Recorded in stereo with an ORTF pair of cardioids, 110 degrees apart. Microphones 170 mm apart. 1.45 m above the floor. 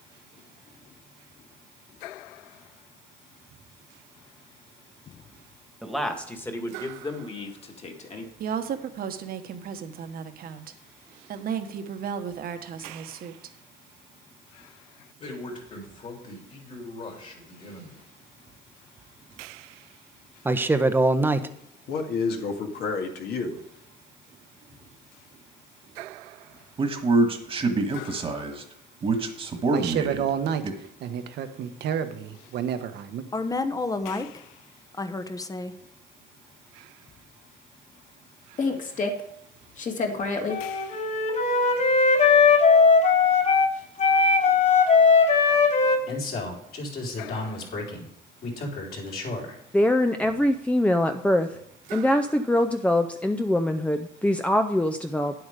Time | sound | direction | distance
5.8 | a man speaking | straight ahead | 1.6 m
8.4 | a woman speaking | 55° right | 1.3 m
15.2 | a man speaking | 45° left | 3.5 m
20.4 | a man speaking | 10° right | 0.8 m
21.9 | a man speaking | 65° left | 1.9 m
26.8 | a man speaking | 30° right | 1.6 m
29.7 | a man speaking | 70° right | 1.2 m
33.3 | a woman speaking | 20° left | 0.9 m
38.6 | a woman speaking | 45° left | 2 m
40.5 | a flute | 45° left | 4 m
46.1 | a man speaking | 60° left | 4 m
49.7 | a woman speaking | 5° left | 0.5 m